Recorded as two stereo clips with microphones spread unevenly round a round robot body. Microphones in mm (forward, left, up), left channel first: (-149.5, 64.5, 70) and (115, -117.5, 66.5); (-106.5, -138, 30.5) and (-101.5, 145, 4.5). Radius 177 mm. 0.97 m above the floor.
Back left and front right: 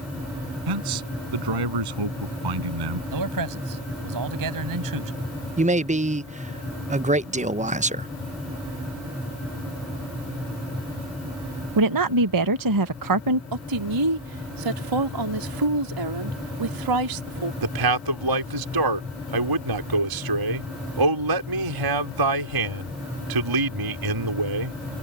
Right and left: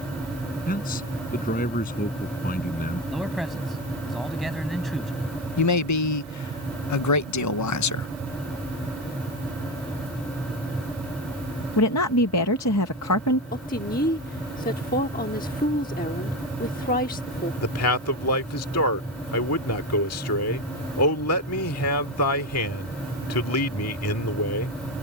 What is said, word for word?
Hence, the driver's hope of finding them. Lower presence is altogether an intrusion. You may be a great deal wiser. Would it not be better to have a carpenter? Octigny set forth on this fool's errand with thrice the fool. The path of life is dark. I would not go astray. Oh, let me have thy hand to lead me in the way.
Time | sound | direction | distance
0.7 | a man speaking | 25° right | ?
3.1 | a man speaking | straight ahead | ?
5.6 | a man speaking | 100° right | ?
11.8 | a woman speaking | 50° right | ?
13.5 | a woman speaking | 25° right | ?
17.6 | a man speaking | 40° right | ?